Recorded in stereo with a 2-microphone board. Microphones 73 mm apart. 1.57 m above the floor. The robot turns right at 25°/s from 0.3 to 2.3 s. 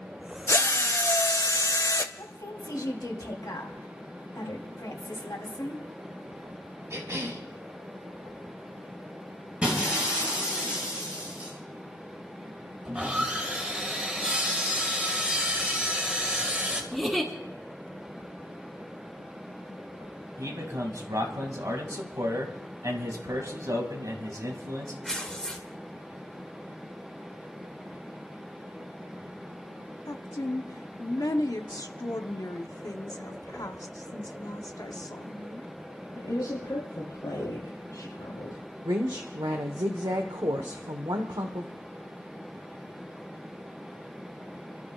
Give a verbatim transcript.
What fancies you do take up? Uttered Francis Levison. He becomes Rockland's ardent supporter, and his purse is open, and his influence... Captain, many extraordinary things have passed since last I saw you. It was a dreadful plague, she grumbled. Wrench ran a zigzag course from one clump of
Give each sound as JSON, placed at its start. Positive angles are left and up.
{"t": 0.5, "sound": "a drill", "azimuth_deg": 60, "distance_m": 0.6}
{"t": 2.2, "sound": "a woman speaking", "side_deg": 60, "distance_m": 3.0}
{"t": 6.9, "sound": "a cough", "side_deg": -45, "distance_m": 4.0}
{"t": 9.6, "sound": "breaking glass", "side_deg": -15, "distance_m": 8.5}
{"t": 12.8, "sound": "sawing", "side_deg": -15, "distance_m": 1.9}
{"t": 16.9, "sound": "a giggle", "side_deg": 0, "distance_m": 2.5}
{"t": 20.4, "sound": "a man speaking", "side_deg": -50, "distance_m": 2.5}
{"t": 25.1, "sound": "tearing paper", "side_deg": 10, "distance_m": 1.8}
{"t": 30.1, "sound": "a woman speaking", "side_deg": 55, "distance_m": 0.9}
{"t": 36.1, "sound": "a woman speaking", "side_deg": 65, "distance_m": 4.5}
{"t": 38.9, "sound": "a woman speaking", "side_deg": -75, "distance_m": 1.2}